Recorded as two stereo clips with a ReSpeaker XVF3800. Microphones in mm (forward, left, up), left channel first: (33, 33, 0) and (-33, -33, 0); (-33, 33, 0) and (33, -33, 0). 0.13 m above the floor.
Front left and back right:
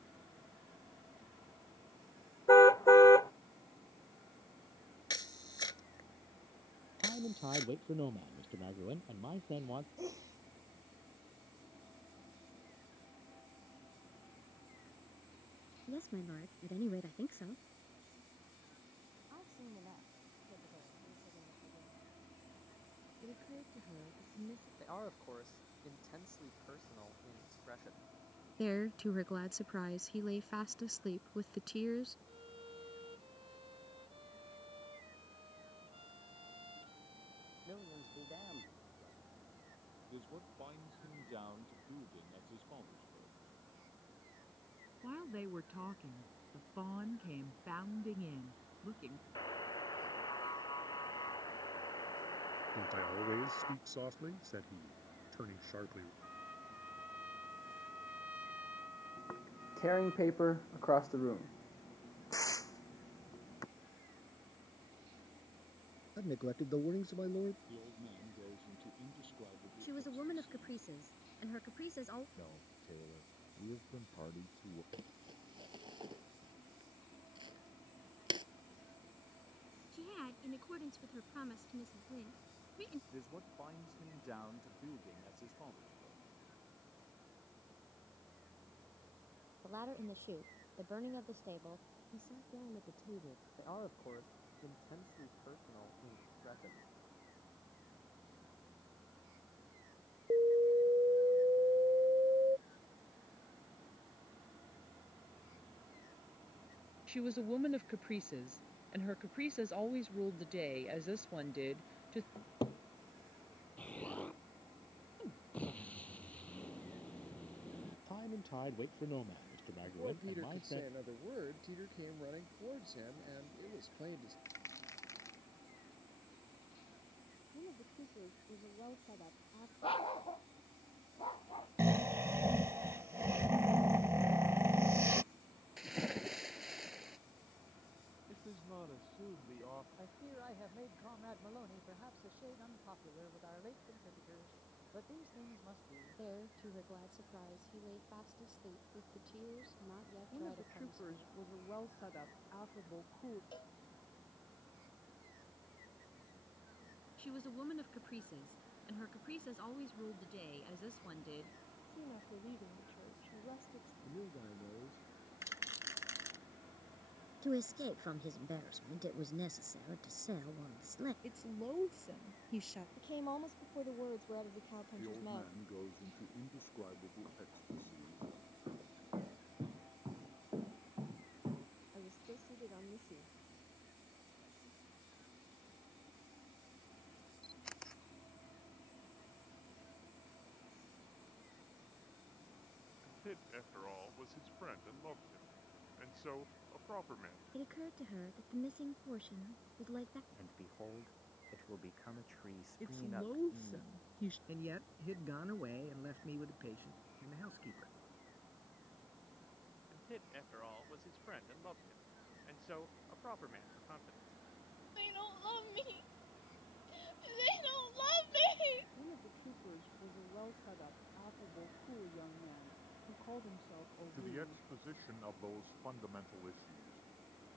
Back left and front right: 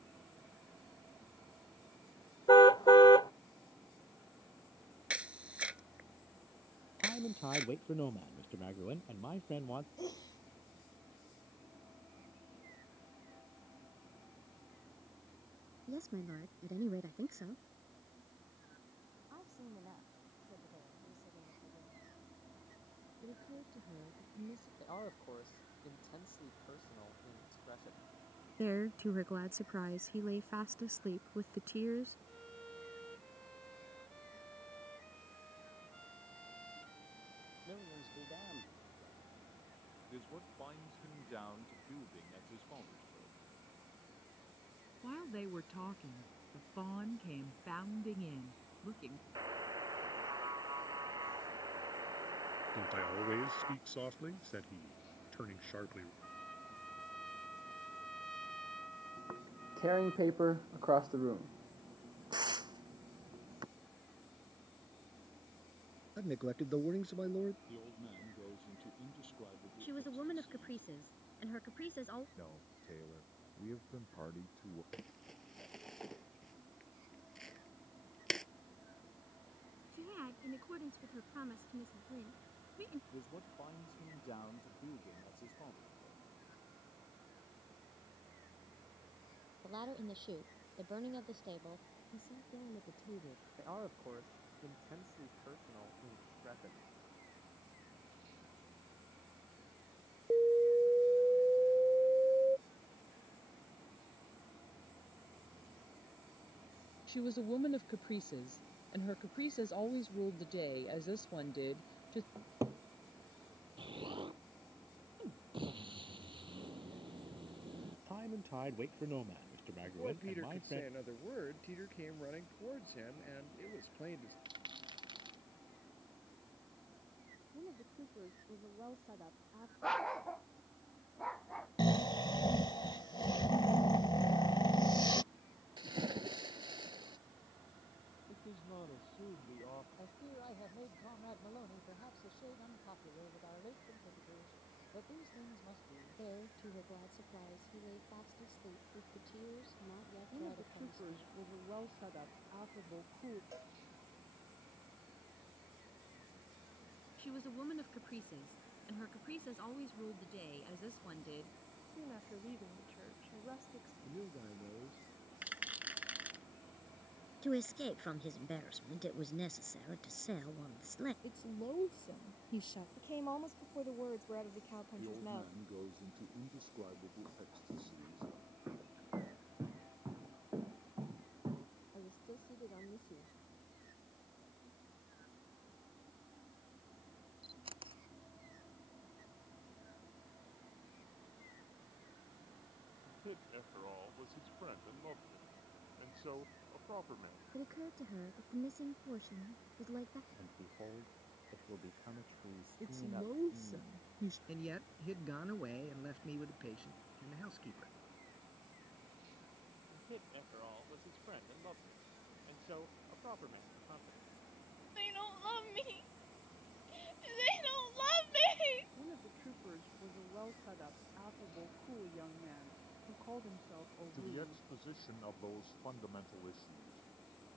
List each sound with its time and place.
2.5 s a car horn: 95° left
5.1 s a camera shutter: 30° left
7.0 s a man speaking: 155° right
10.0 s a sneeze: 175° left
15.9 s a woman speaking: 10° right
19.3 s a woman speaking: 95° right
23.2 s a woman speaking: 70° right
24.8 s a man speaking: 125° left
28.6 s a woman speaking: 50° right
32.3 s a violin: 145° right
37.6 s a man speaking: 80° right
40.1 s a man speaking: 140° right
45.0 s a woman speaking: 150° right
49.4 s a buzzer: straight ahead
52.8 s a man speaking: 150° right
56.2 s a trumpet: 155° right
59.2 s tearing paper: 10° right
66.2 s a man speaking: 45° left
67.7 s a man speaking: 140° right
69.8 s a woman speaking: 80° left
72.4 s a man speaking: 60° left
74.9 s crumpling: 140° right
79.9 s a woman speaking: 45° right
83.1 s a man speaking: 140° left
89.6 s a woman speaking: 75° right
92.1 s a woman speaking: 120° left
93.6 s a man speaking: 10° left
100.3 s an alarm: 125° right
107.1 s a woman speaking: 145° left
112.3 s a cupboard door: 10° left
113.8 s an explosion: 30° right
118.1 s a man speaking: 15° left
119.8 s a man speaking: 155° right
124.5 s a rattle: 15° right
127.5 s a woman speaking: 20° left
129.8 s a dog barking: 55° left
131.8 s snoring: 165° left
135.8 s a splash: 50° right
138.3 s a man speaking: 145° left
140.0 s a man speaking: 150° left
146.2 s a woman speaking: 145° left
150.3 s a woman speaking: 20° right
153.5 s a cowbell: 10° left
157.2 s a woman speaking: 95° left
161.9 s a woman speaking: 40° left
164.0 s a man speaking: 15° left
165.4 s a rattle: 105° right
167.4 s a woman speaking: 140° right
171.2 s a woman speaking: 135° left
173.0 s a woman speaking: 75° left
175.0 s a man speaking: 25° right
177.2 s footsteps: 110° right; by 181.7 s 90° right
181.9 s a woman speaking: 165° left
187.4 s a camera shutter: 40° right
193.0 s a man speaking: 45° right
197.5 s a woman speaking: 65° right
200.3 s a man speaking: 45° right
202.8 s a woman speaking: 25° right
204.5 s a man speaking: 110° right
209.9 s a man speaking: 40° right
215.0 s crying: 60° left
219.0 s a woman speaking: 25° left
224.1 s a man speaking: 155° left